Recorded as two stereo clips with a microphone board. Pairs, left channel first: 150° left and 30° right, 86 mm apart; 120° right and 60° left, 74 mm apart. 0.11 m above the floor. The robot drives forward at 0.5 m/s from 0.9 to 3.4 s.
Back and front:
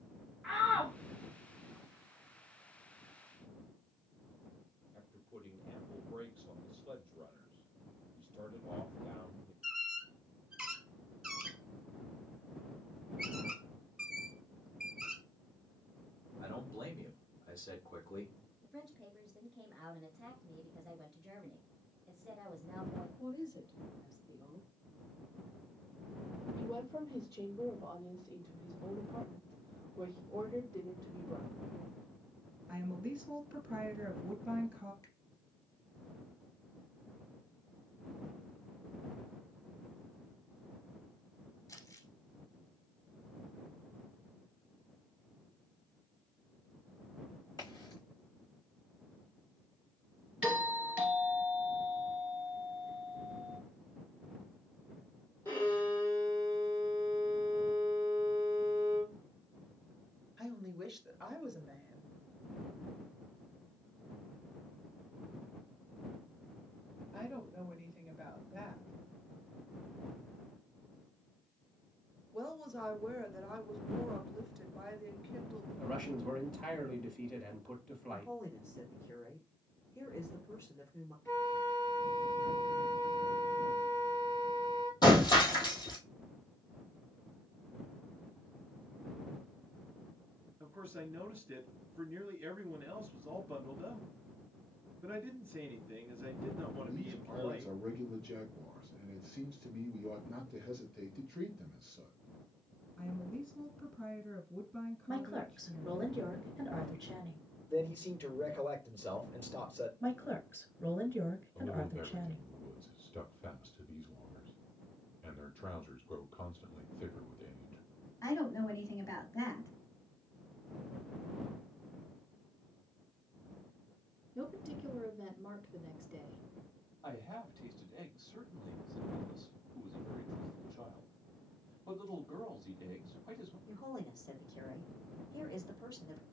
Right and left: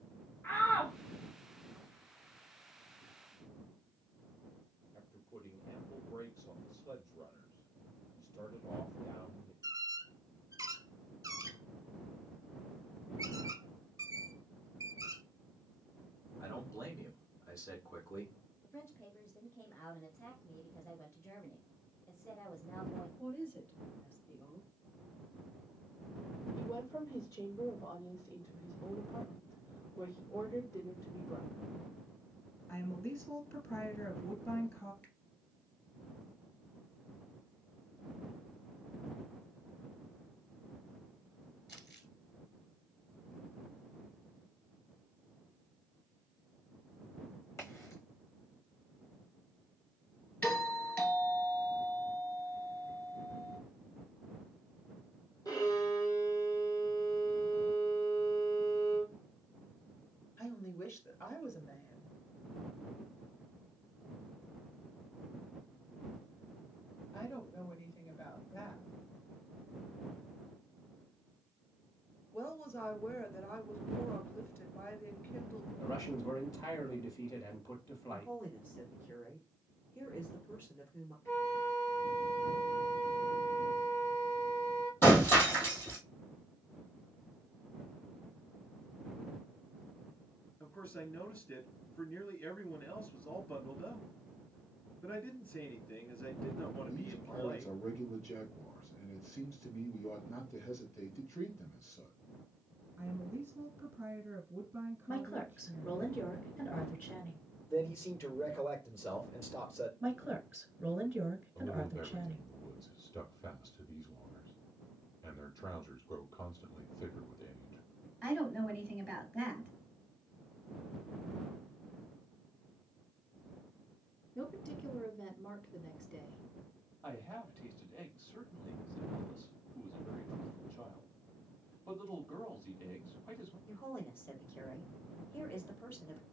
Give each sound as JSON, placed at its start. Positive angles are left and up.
{"t": 0.4, "sound": "a shout", "azimuth_deg": -110, "distance_m": 1.4}
{"t": 4.9, "sound": "a man speaking", "azimuth_deg": -145, "distance_m": 3.0}
{"t": 9.6, "sound": "a squeak", "azimuth_deg": 50, "distance_m": 0.5}
{"t": 16.4, "sound": "a man speaking", "azimuth_deg": -160, "distance_m": 3.0}
{"t": 18.6, "sound": "a woman speaking", "azimuth_deg": -120, "distance_m": 1.4}
{"t": 23.2, "sound": "a woman speaking", "azimuth_deg": 180, "distance_m": 2.5}
{"t": 26.6, "sound": "a woman speaking", "azimuth_deg": -160, "distance_m": 3.0}
{"t": 32.7, "sound": "a woman speaking", "azimuth_deg": -95, "distance_m": 1.6}
{"t": 35.0, "sound": "a finger snap", "azimuth_deg": 180, "distance_m": 2.0}
{"t": 41.7, "sound": "crumpling", "azimuth_deg": 150, "distance_m": 1.4}
{"t": 47.6, "sound": "a crack", "azimuth_deg": -170, "distance_m": 3.5}
{"t": 50.4, "sound": "a doorbell", "azimuth_deg": -95, "distance_m": 1.6}
{"t": 55.5, "sound": "a violin", "azimuth_deg": -155, "distance_m": 3.5}
{"t": 60.4, "sound": "a woman speaking", "azimuth_deg": -115, "distance_m": 1.3}
{"t": 67.1, "sound": "a woman speaking", "azimuth_deg": -120, "distance_m": 2.0}
{"t": 72.3, "sound": "a woman speaking", "azimuth_deg": -115, "distance_m": 1.2}
{"t": 75.8, "sound": "a man speaking", "azimuth_deg": -125, "distance_m": 2.0}
{"t": 78.1, "sound": "a woman speaking", "azimuth_deg": -165, "distance_m": 1.5}
{"t": 81.2, "sound": "a flute", "azimuth_deg": -150, "distance_m": 2.5}
{"t": 85.0, "sound": "breaking glass", "azimuth_deg": 180, "distance_m": 2.5}
{"t": 90.6, "sound": "a man speaking", "azimuth_deg": -80, "distance_m": 1.5}
{"t": 96.9, "sound": "a man speaking", "azimuth_deg": -120, "distance_m": 1.4}
{"t": 103.0, "sound": "a woman speaking", "azimuth_deg": 75, "distance_m": 1.4}
{"t": 105.1, "sound": "a woman speaking", "azimuth_deg": -130, "distance_m": 1.4}
{"t": 107.7, "sound": "a man speaking", "azimuth_deg": -150, "distance_m": 2.5}
{"t": 110.0, "sound": "a woman speaking", "azimuth_deg": 135, "distance_m": 1.2}
{"t": 111.5, "sound": "a man speaking", "azimuth_deg": -145, "distance_m": 3.0}
{"t": 118.2, "sound": "a woman speaking", "azimuth_deg": 170, "distance_m": 1.9}
{"t": 124.3, "sound": "a woman speaking", "azimuth_deg": -90, "distance_m": 1.7}
{"t": 127.0, "sound": "a man speaking", "azimuth_deg": 180, "distance_m": 2.5}
{"t": 133.7, "sound": "a woman speaking", "azimuth_deg": -175, "distance_m": 2.0}